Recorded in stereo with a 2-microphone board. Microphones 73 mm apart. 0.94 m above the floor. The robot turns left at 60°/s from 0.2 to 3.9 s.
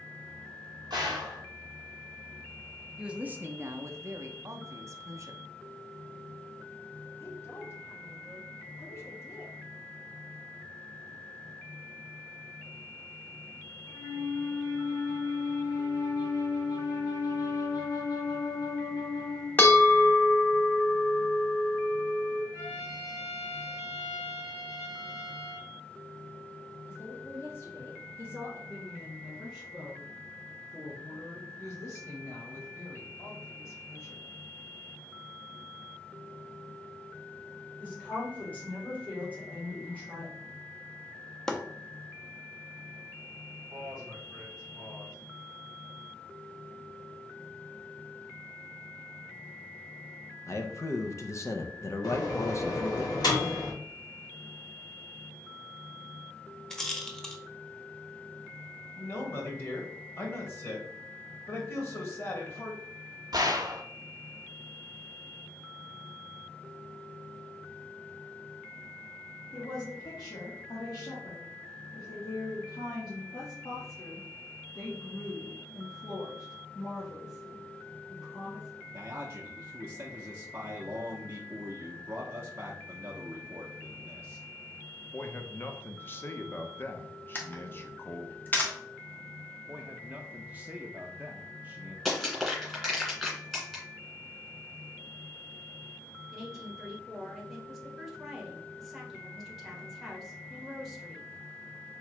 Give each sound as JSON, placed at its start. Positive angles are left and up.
{"t": 0.9, "sound": "a gunshot", "azimuth_deg": -80, "distance_m": 1.3}
{"t": 3.0, "sound": "a woman speaking", "azimuth_deg": -15, "distance_m": 0.6}
{"t": 7.2, "sound": "a woman speaking", "side_deg": 40, "distance_m": 1.6}
{"t": 13.9, "sound": "a flute", "side_deg": 70, "distance_m": 1.5}
{"t": 19.6, "sound": "a bell", "side_deg": 25, "distance_m": 0.8}
{"t": 22.5, "sound": "a trumpet", "side_deg": 65, "distance_m": 1.8}
{"t": 26.9, "sound": "a woman speaking", "side_deg": 35, "distance_m": 1.8}
{"t": 28.7, "sound": "a woman speaking", "side_deg": 5, "distance_m": 2.5}
{"t": 31.6, "sound": "a woman speaking", "side_deg": 45, "distance_m": 1.5}
{"t": 37.8, "sound": "a woman speaking", "side_deg": 20, "distance_m": 2.5}
{"t": 41.5, "sound": "chopping", "side_deg": 10, "distance_m": 0.7}
{"t": 43.7, "sound": "a man speaking", "side_deg": 70, "distance_m": 2.5}
{"t": 50.5, "sound": "a man speaking", "side_deg": 45, "distance_m": 0.6}
{"t": 52.0, "sound": "a microwave", "side_deg": 80, "distance_m": 2.0}
{"t": 56.7, "sound": "a rattle", "side_deg": 10, "distance_m": 0.8}
{"t": 58.9, "sound": "a man speaking", "side_deg": 40, "distance_m": 1.6}
{"t": 63.3, "sound": "a gunshot", "side_deg": -65, "distance_m": 0.8}
{"t": 69.5, "sound": "a woman speaking", "side_deg": 75, "distance_m": 1.5}
{"t": 73.3, "sound": "a woman speaking", "side_deg": 50, "distance_m": 1.3}
{"t": 78.9, "sound": "a man speaking", "side_deg": -35, "distance_m": 0.7}
{"t": 85.1, "sound": "a man speaking", "side_deg": 30, "distance_m": 0.6}
{"t": 87.3, "sound": "a camera shutter", "side_deg": 25, "distance_m": 1.2}
{"t": 89.7, "sound": "a man speaking", "side_deg": -25, "distance_m": 0.5}
{"t": 92.0, "sound": "crushing", "side_deg": 5, "distance_m": 2.5}
{"t": 96.3, "sound": "a woman speaking", "side_deg": 0, "distance_m": 1.4}